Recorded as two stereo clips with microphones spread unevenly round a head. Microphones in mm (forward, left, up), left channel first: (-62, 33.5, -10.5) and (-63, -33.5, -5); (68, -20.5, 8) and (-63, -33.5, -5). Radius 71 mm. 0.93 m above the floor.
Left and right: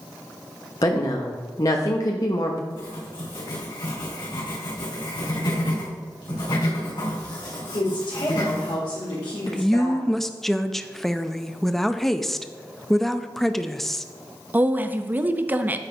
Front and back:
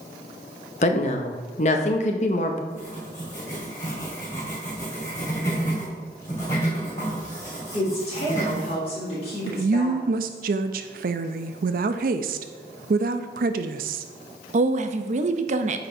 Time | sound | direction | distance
0.8 | a woman speaking | 45° left | 0.9 m
2.7 | writing | 75° left | 3 m
7.7 | a woman speaking | 60° left | 3 m
9.5 | a woman speaking | 175° left | 0.5 m
14.5 | a woman speaking | 155° right | 0.7 m